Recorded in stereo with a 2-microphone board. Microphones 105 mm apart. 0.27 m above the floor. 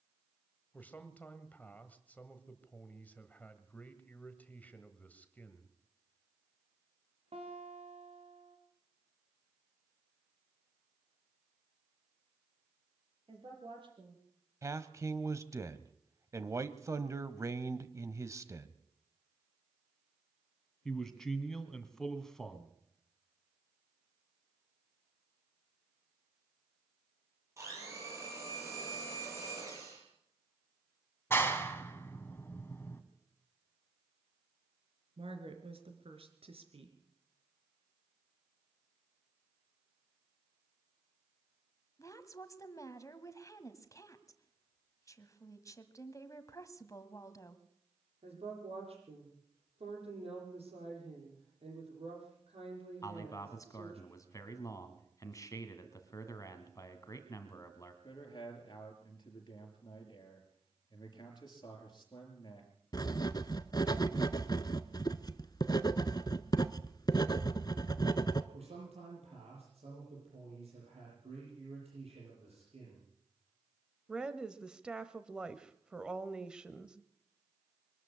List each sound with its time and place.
0.7 s a man speaking: 15° left (ahead or behind), 1.5 m
7.3 s a guitar: 85° right, 5 m
13.3 s a woman speaking: 50° right (ahead or behind), 5.5 m
14.6 s a man speaking: 30° right (ahead or behind), 1.1 m
20.9 s a man speaking: 5° left (ahead or behind), 2 m
27.6 s a blender: 30° right (ahead or behind), 7 m
31.3 s a clap: 20° left (ahead or behind), 1.6 m
35.2 s a woman speaking: 65° right (ahead or behind), 3.5 m
42.0 s a woman speaking: 30° left (ahead or behind), 1.5 m
48.2 s a woman speaking: 70° right (ahead or behind), 8.5 m
53.0 s a man speaking: 30° left (ahead or behind), 2.5 m
58.0 s a man speaking: 40° left (ahead or behind), 5 m
62.9 s writing: 40° left (ahead or behind), 0.8 m
68.5 s a man speaking: 80° right, 9.5 m
74.1 s a woman speaking: 10° right (ahead or behind), 0.9 m